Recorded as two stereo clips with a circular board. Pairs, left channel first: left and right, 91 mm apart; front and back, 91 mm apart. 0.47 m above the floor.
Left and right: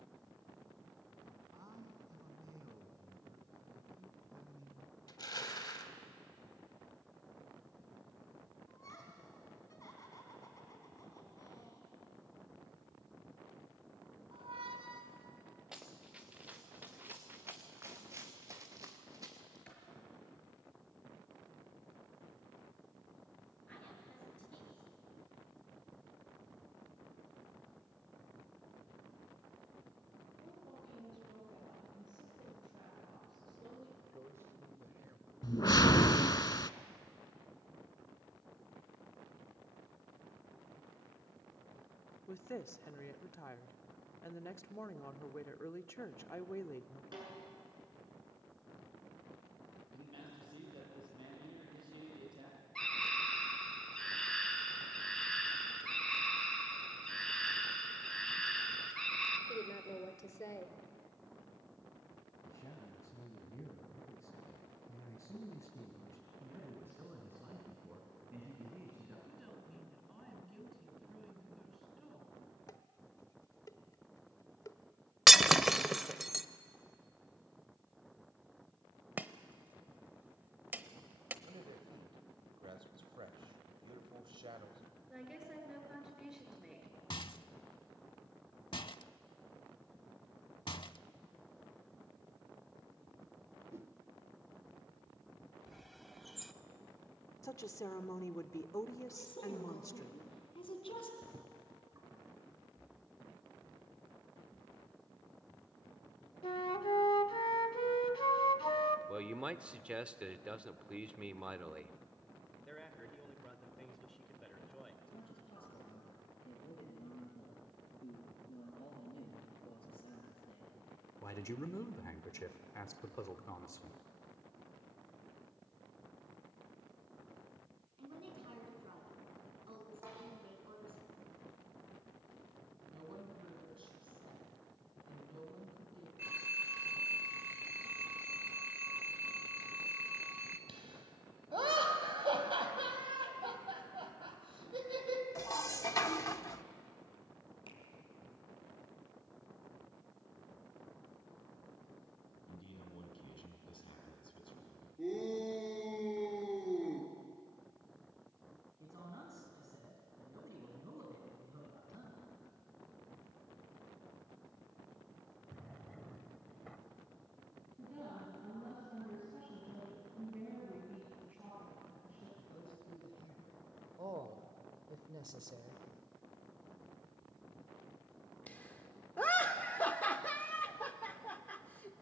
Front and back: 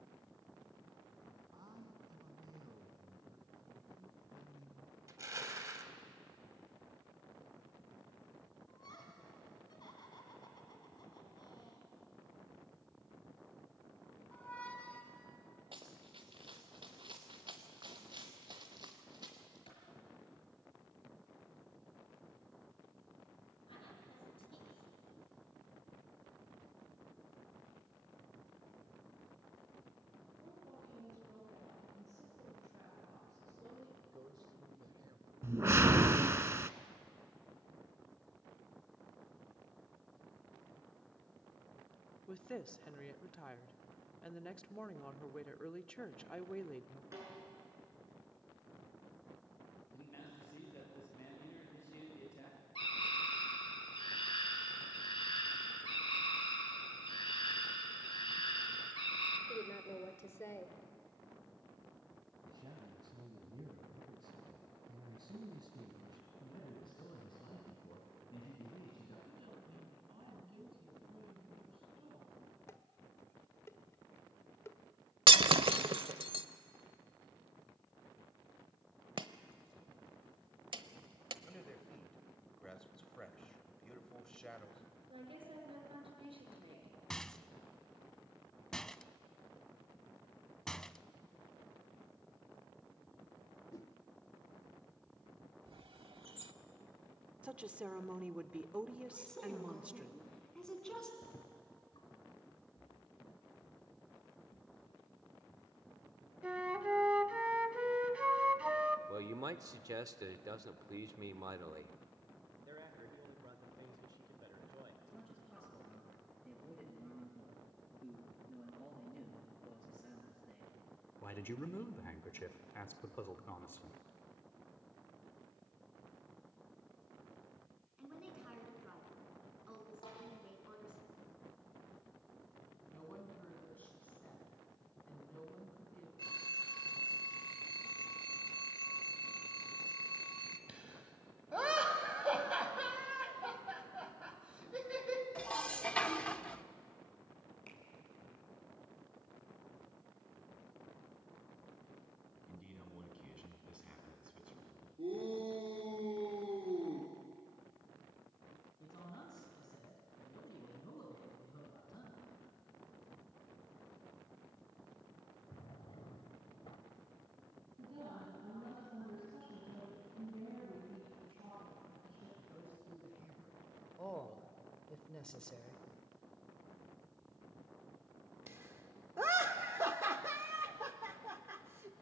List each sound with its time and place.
1.5 s a man speaking: 140° right, 3.5 m
5.1 s crushing: 130° left, 2 m
8.7 s laughter: 35° left, 3.5 m
14.3 s a squeak: 75° right, 2.5 m
15.7 s running footsteps: 175° right, 2.5 m; by 19.6 s 140° right, 3.5 m
19.7 s a clap: 10° left, 6.5 m
23.7 s a woman speaking: 10° left, 9 m
30.3 s a woman speaking: 130° right, 9 m
34.0 s a man speaking: 150° right, 1.7 m
35.4 s a whoosh: 125° left, 0.7 m
42.3 s a woman speaking: 65° left, 0.8 m
47.1 s a snare drum: 125° right, 7.5 m
49.9 s a man speaking: 60° right, 8 m
52.8 s a scream: 5° left, 3.5 m
59.5 s a woman speaking: 50° left, 1.7 m
62.4 s a man speaking: 140° left, 3.5 m
66.4 s a man speaking: 25° right, 3.5 m
69.3 s a woman speaking: straight behind, 6.5 m
72.7 s dishes clattering: 50° left, 1.1 m
75.3 s breaking glass: straight behind, 0.8 m
79.2 s chopping: 160° right, 1.0 m
81.5 s a man speaking: 80° right, 2 m
85.1 s a woman speaking: 175° right, 7 m
87.1 s a rattle: 80° left, 0.5 m
93.7 s a whoosh: 35° right, 0.9 m
95.7 s a bird: straight behind, 0.9 m
97.4 s a woman speaking: 110° left, 1.0 m
99.1 s a woman speaking: 80° left, 5 m
101.2 s footsteps: 60° right, 3 m; by 106.3 s 20° left, 8 m
106.4 s a flute: 105° left, 0.9 m
109.1 s a man speaking: 160° right, 1.0 m
112.6 s a man speaking: 175° left, 1.7 m
115.0 s a man speaking: 85° left, 7.5 m
121.2 s a man speaking: 50° left, 1.1 m
128.0 s a woman speaking: 100° right, 5.5 m
130.0 s a snare drum: 30° right, 10 m
132.9 s a woman speaking: 70° right, 4.5 m
136.2 s a phone ringing: 25° right, 1.2 m
140.7 s laughter: 105° right, 2.5 m
145.3 s dishes clattering: 70° left, 0.7 m
147.7 s a finger snap: 75° left, 4.5 m
152.5 s a man speaking: 100° left, 4.5 m
155.0 s a shout: 175° right, 6.5 m
158.8 s a man speaking: 40° right, 4.5 m
165.5 s a drawer: straight ahead, 1.5 m
167.8 s a woman speaking: 165° right, 9 m
172.4 s a man speaking: 110° left, 5.5 m
174.0 s a man speaking: 80° right, 1.6 m
178.5 s laughter: 145° left, 1.2 m